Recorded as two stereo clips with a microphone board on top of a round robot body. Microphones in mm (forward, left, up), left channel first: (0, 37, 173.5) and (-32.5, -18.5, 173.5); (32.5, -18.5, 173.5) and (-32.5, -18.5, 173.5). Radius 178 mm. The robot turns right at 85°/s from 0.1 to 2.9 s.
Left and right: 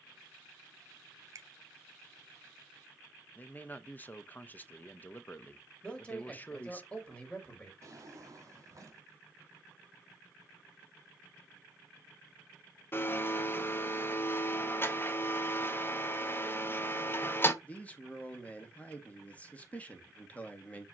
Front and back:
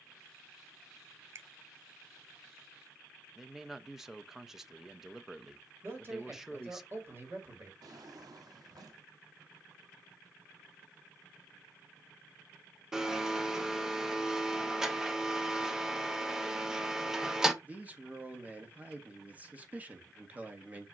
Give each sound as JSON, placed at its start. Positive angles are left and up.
{"t": 1.4, "sound": "a finger snap", "azimuth_deg": -145, "distance_m": 1.3}
{"t": 3.4, "sound": "a man speaking", "azimuth_deg": 100, "distance_m": 0.9}
{"t": 5.8, "sound": "a man speaking", "azimuth_deg": 135, "distance_m": 2.0}
{"t": 7.8, "sound": "a drawer", "azimuth_deg": -165, "distance_m": 1.5}
{"t": 12.9, "sound": "a blender", "azimuth_deg": 100, "distance_m": 1.1}
{"t": 17.6, "sound": "a man speaking", "azimuth_deg": 120, "distance_m": 1.7}